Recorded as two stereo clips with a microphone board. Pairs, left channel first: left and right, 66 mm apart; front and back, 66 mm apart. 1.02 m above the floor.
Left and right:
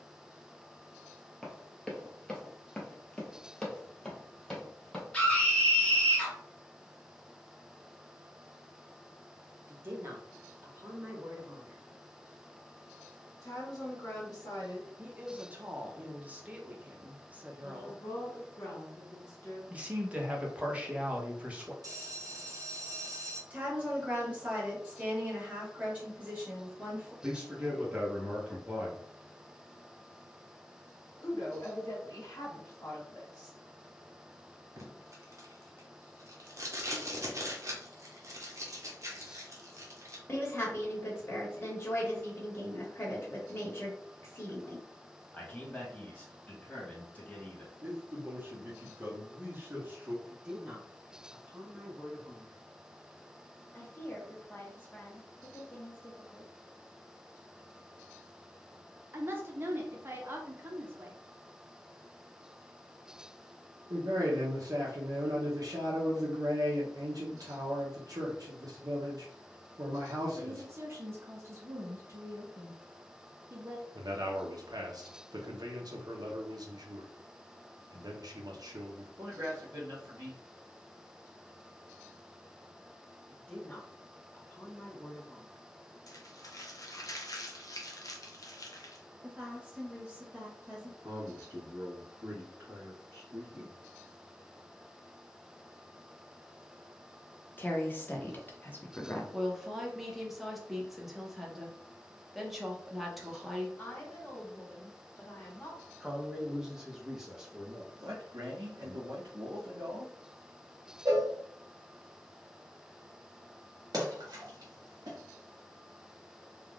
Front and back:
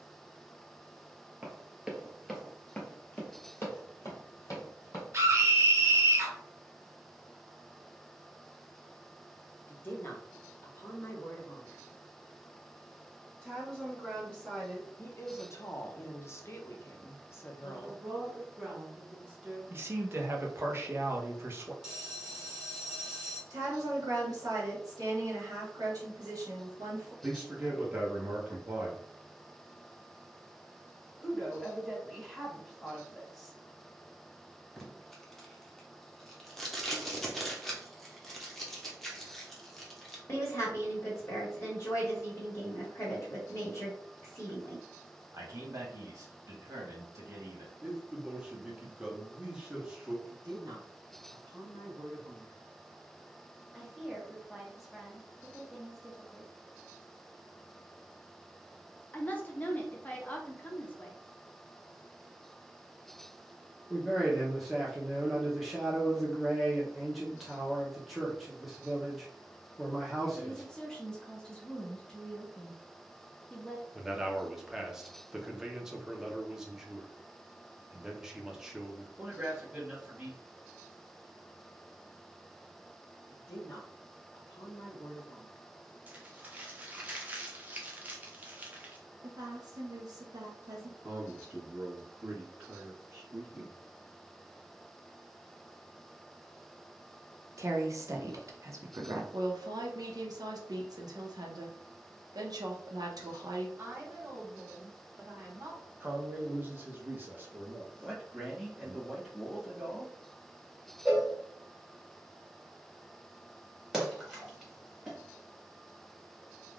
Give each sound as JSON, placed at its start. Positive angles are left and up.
{"t": 1.4, "sound": "running footsteps", "azimuth_deg": 165, "distance_m": 1.0}
{"t": 5.1, "sound": "a scream", "azimuth_deg": 150, "distance_m": 1.0}
{"t": 9.7, "sound": "a woman speaking", "azimuth_deg": -45, "distance_m": 0.8}
{"t": 13.4, "sound": "a woman speaking", "azimuth_deg": 75, "distance_m": 1.5}
{"t": 15.0, "sound": "a woman speaking", "azimuth_deg": -30, "distance_m": 0.6}
{"t": 17.6, "sound": "a woman speaking", "azimuth_deg": 115, "distance_m": 1.0}
{"t": 19.7, "sound": "a man speaking", "azimuth_deg": -150, "distance_m": 0.7}
{"t": 21.8, "sound": "a bell", "azimuth_deg": -100, "distance_m": 1.4}
{"t": 23.5, "sound": "a woman speaking", "azimuth_deg": -155, "distance_m": 1.6}
{"t": 27.2, "sound": "a man speaking", "azimuth_deg": -145, "distance_m": 0.7}
{"t": 31.2, "sound": "a woman speaking", "azimuth_deg": 85, "distance_m": 1.6}
{"t": 34.8, "sound": "tape being pulled", "azimuth_deg": -85, "distance_m": 0.8}
{"t": 40.3, "sound": "a woman speaking", "azimuth_deg": 40, "distance_m": 1.4}
{"t": 45.3, "sound": "a man speaking", "azimuth_deg": 155, "distance_m": 1.1}
{"t": 47.8, "sound": "a man speaking", "azimuth_deg": -115, "distance_m": 0.8}
{"t": 50.2, "sound": "a woman speaking", "azimuth_deg": -165, "distance_m": 1.7}
{"t": 53.7, "sound": "a woman speaking", "azimuth_deg": 95, "distance_m": 0.8}
{"t": 59.1, "sound": "a woman speaking", "azimuth_deg": -50, "distance_m": 0.7}
{"t": 63.9, "sound": "a man speaking", "azimuth_deg": -90, "distance_m": 0.6}
{"t": 70.4, "sound": "a woman speaking", "azimuth_deg": -75, "distance_m": 0.7}
{"t": 73.9, "sound": "a man speaking", "azimuth_deg": -100, "distance_m": 0.7}
{"t": 79.2, "sound": "a man speaking", "azimuth_deg": -105, "distance_m": 1.2}
{"t": 83.3, "sound": "a woman speaking", "azimuth_deg": 5, "distance_m": 1.1}
{"t": 86.1, "sound": "crumpling", "azimuth_deg": 115, "distance_m": 0.6}
{"t": 89.2, "sound": "a woman speaking", "azimuth_deg": -160, "distance_m": 0.7}
{"t": 91.0, "sound": "a man speaking", "azimuth_deg": -135, "distance_m": 1.1}
{"t": 97.6, "sound": "a woman speaking", "azimuth_deg": 145, "distance_m": 0.7}
{"t": 99.3, "sound": "a woman speaking", "azimuth_deg": 180, "distance_m": 0.8}
{"t": 103.8, "sound": "a woman speaking", "azimuth_deg": 140, "distance_m": 1.0}
{"t": 106.0, "sound": "a man speaking", "azimuth_deg": -170, "distance_m": 0.7}
{"t": 108.0, "sound": "a man speaking", "azimuth_deg": -90, "distance_m": 1.1}
{"t": 111.0, "sound": "a cowbell", "azimuth_deg": -110, "distance_m": 1.3}
{"t": 113.9, "sound": "a splash", "azimuth_deg": -95, "distance_m": 1.2}